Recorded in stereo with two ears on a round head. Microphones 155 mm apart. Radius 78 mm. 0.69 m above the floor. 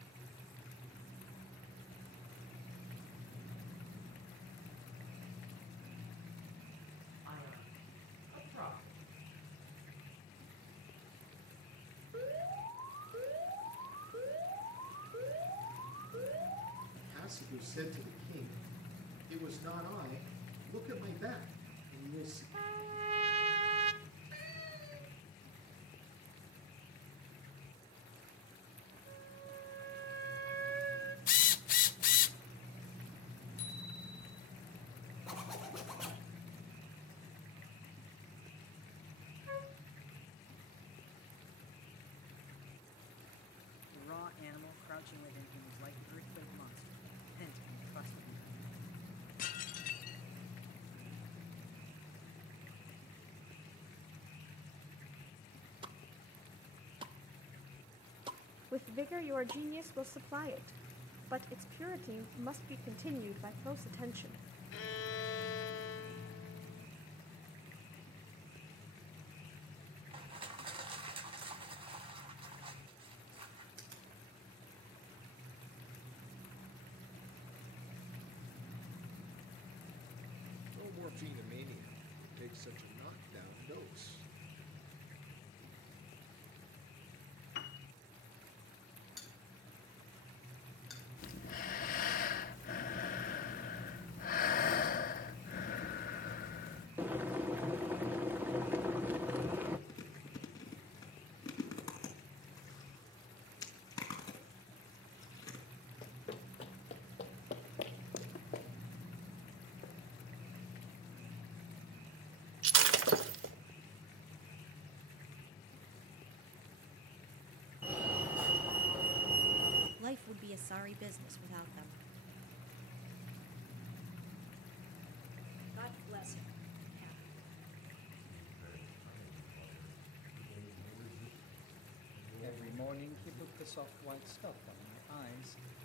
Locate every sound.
7.2 s a man speaking: 75° right (ahead or behind), 5.5 m
12.1 s an alarm: 70° right (ahead or behind), 3.5 m
16.9 s a man speaking: 75° right (ahead or behind), 8.5 m
22.5 s a trumpet: 35° right (ahead or behind), 0.8 m
24.0 s a cat meowing: 50° right (ahead or behind), 5 m
29.1 s a flute: 60° right (ahead or behind), 1.3 m
31.3 s a drill: 50° left (ahead or behind), 0.8 m
33.6 s a bicycle bell: 40° left (ahead or behind), 9.5 m
35.3 s a zipper: 5° right (ahead or behind), 4 m
39.5 s a flute: 85° right, 3 m
43.9 s a man speaking: 60° left (ahead or behind), 0.9 m
49.4 s dishes clattering: 50° left (ahead or behind), 0.6 m
55.8 s a pop: 30° right (ahead or behind), 1.0 m
58.7 s a woman speaking: 15° right (ahead or behind), 0.8 m
64.7 s a violin: 75° left (ahead or behind), 0.7 m
70.1 s crushing: 30° right (ahead or behind), 1.2 m
73.8 s a finger snap: 75° right (ahead or behind), 5 m
80.8 s a man speaking: 60° right (ahead or behind), 1.4 m
87.5 s a piano: 65° left (ahead or behind), 0.6 m
89.2 s a bell: centre (ahead or behind), 5 m
91.2 s breathing: 50° left (ahead or behind), 1.0 m
97.0 s boiling: 10° right (ahead or behind), 1.2 m
99.9 s chewing: 20° left (ahead or behind), 4 m
106.0 s running footsteps: 25° left (ahead or behind), 0.9 m; by 109.9 s 40° left (ahead or behind), 4 m
112.6 s breaking glass: 80° right, 1.0 m
117.8 s a fire alarm: 10° right (ahead or behind), 3.5 m
120.0 s a woman speaking: 45° right (ahead or behind), 0.7 m
125.7 s a woman speaking: 60° right (ahead or behind), 2.5 m
128.3 s a man speaking: 55° left (ahead or behind), 2.5 m
132.4 s a man speaking: 50° left (ahead or behind), 1.4 m